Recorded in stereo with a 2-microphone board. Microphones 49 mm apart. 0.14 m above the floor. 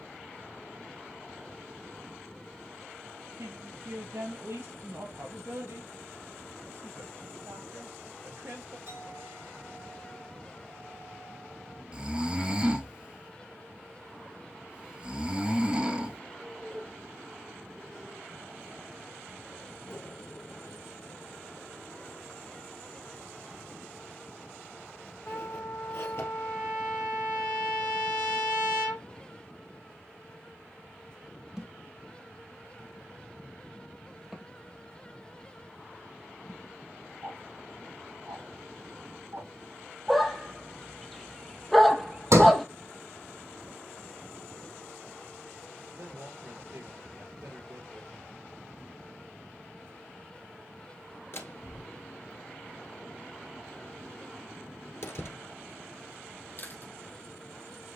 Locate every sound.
3.4 s a woman speaking: 65° right (ahead or behind), 2.5 m
8.9 s a clink: 55° right (ahead or behind), 4.5 m
11.9 s snoring: 20° right (ahead or behind), 1.0 m
16.4 s laughter: 10° right (ahead or behind), 2.0 m
19.9 s cutlery clinking: 55° left (ahead or behind), 1.7 m
25.3 s a trumpet: 45° left (ahead or behind), 1.9 m
31.6 s a thud: 10° right (ahead or behind), 1.2 m
37.2 s ticking: 60° right (ahead or behind), 5 m
40.1 s a dog barking: centre (ahead or behind), 0.9 m
42.3 s a sliding door: 70° right (ahead or behind), 1.5 m
46.0 s a man speaking: 55° right (ahead or behind), 3 m
51.3 s a door slam: 60° left (ahead or behind), 1.4 m
56.6 s chewing: 40° left (ahead or behind), 1.2 m